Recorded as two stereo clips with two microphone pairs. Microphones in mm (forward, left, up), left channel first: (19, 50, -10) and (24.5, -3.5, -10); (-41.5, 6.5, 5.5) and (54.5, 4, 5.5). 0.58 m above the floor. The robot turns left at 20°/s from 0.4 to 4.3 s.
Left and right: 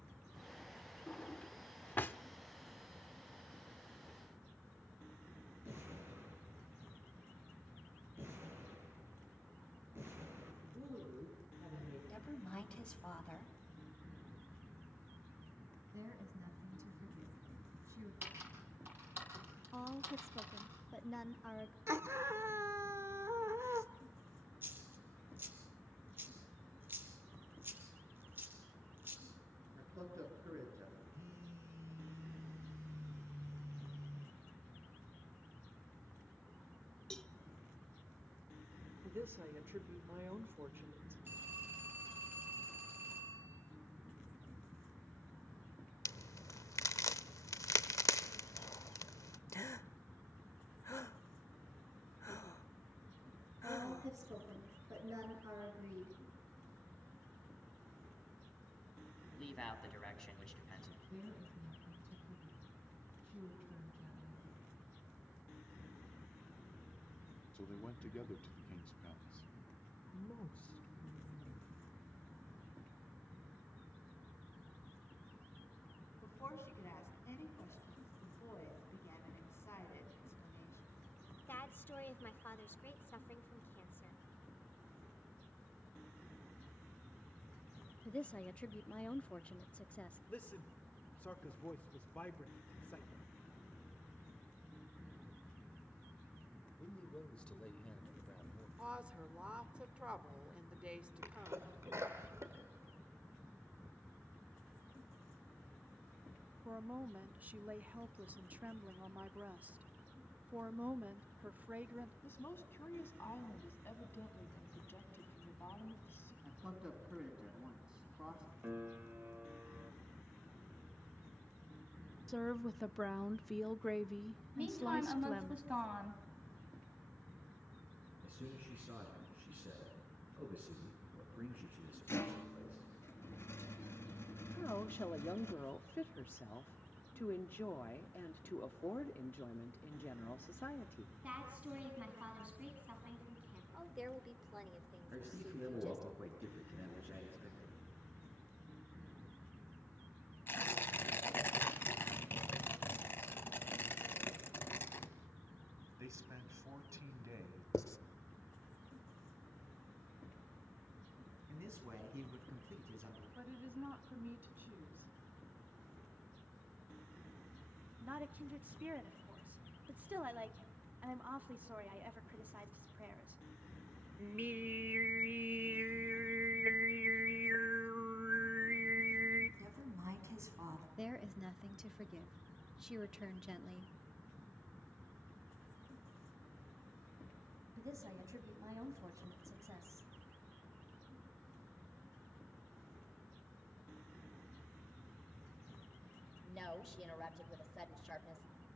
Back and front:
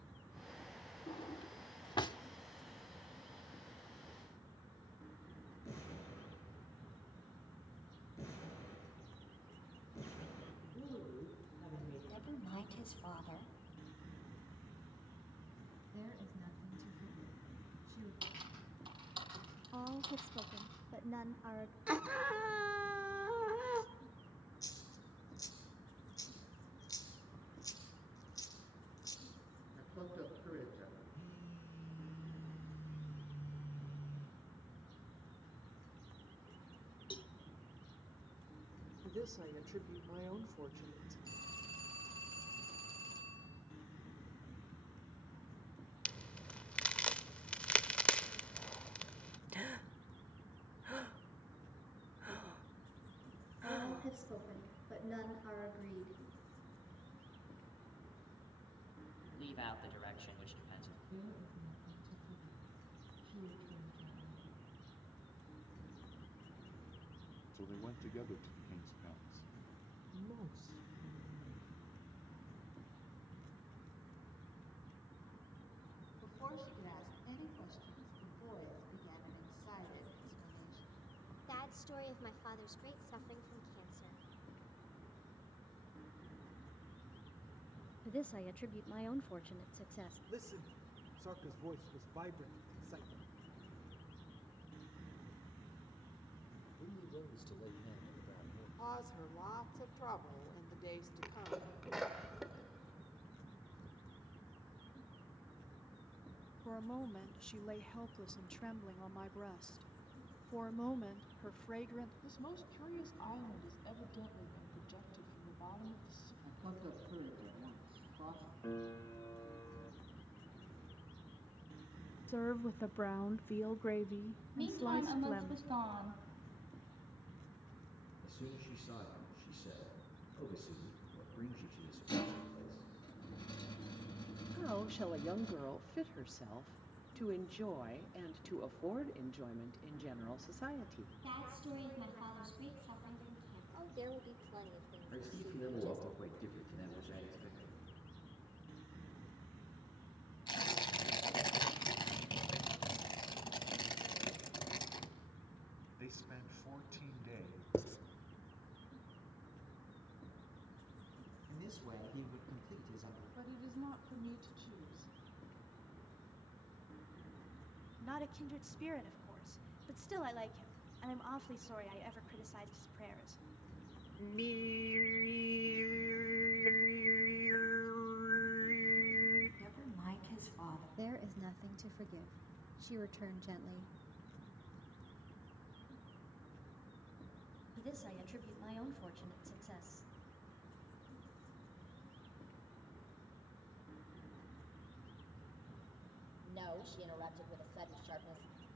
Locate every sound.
1.1 s a drawer: 165° left, 0.7 m; by 2.2 s 145° left, 0.7 m
5.7 s an explosion: 125° right, 10 m
10.6 s a woman speaking: 120° right, 8 m
12.1 s a woman speaking: 165° left, 4 m
15.9 s a woman speaking: 60° right, 3.5 m
18.2 s typing on a keyboard: 35° right, 7 m
19.7 s a woman speaking: 15° left, 0.6 m
21.9 s a scream: 75° right, 1.8 m
24.6 s a dropped coin: 130° right, 3.5 m
29.8 s a man speaking: 70° right, 9 m
31.1 s a phone buzzing: 115° right, 8 m
37.1 s a cowbell: 170° left, 0.9 m
39.0 s a woman speaking: 45° right, 2.5 m
41.2 s a phone ringing: 130° right, 8 m
46.0 s a crack: 100° left, 0.8 m
49.5 s a gasp: 70° left, 0.5 m
53.6 s a woman speaking: 85° right, 8 m
59.3 s a man speaking: 175° left, 5 m
61.1 s a woman speaking: 30° right, 5.5 m
67.5 s a man speaking: 145° left, 1.0 m
70.1 s a woman speaking: 35° left, 1.3 m
76.2 s a woman speaking: 135° left, 4 m
81.5 s a woman speaking: 140° left, 1.3 m
88.0 s a woman speaking: 120° left, 0.6 m
90.3 s a man speaking: 40° left, 1.4 m
96.8 s a man speaking: 165° left, 2 m
98.8 s a woman speaking: 145° right, 1.8 m
101.2 s a sneeze: 85° right, 2.0 m
106.7 s a woman speaking: 105° right, 0.7 m
112.2 s a woman speaking: 145° left, 4.5 m
116.4 s a man speaking: 10° right, 3.5 m
118.6 s a piano: 130° right, 2 m
122.3 s a woman speaking: 175° left, 0.6 m
124.5 s a woman speaking: 20° right, 4.5 m
128.2 s a man speaking: 140° right, 5.5 m
132.1 s a rattle: 140° left, 3.5 m
134.5 s a woman speaking: 90° left, 1.1 m
141.2 s a woman speaking: 20° right, 6 m
143.7 s a woman speaking: straight ahead, 1.6 m
145.1 s a man speaking: 130° right, 7 m
150.5 s tearing paper: 145° left, 1.5 m
156.0 s a man speaking: 60° right, 3 m
157.7 s writing: 115° left, 0.8 m
161.5 s a man speaking: 45° right, 5.5 m
163.3 s a woman speaking: 30° right, 3.5 m
168.0 s a woman speaking: 80° right, 1.3 m
174.2 s singing: 135° right, 0.7 m
179.6 s a woman speaking: 110° right, 5 m
181.0 s a woman speaking: 5° right, 1.0 m
187.8 s a woman speaking: 95° right, 3.5 m
196.4 s a woman speaking: 5° left, 2 m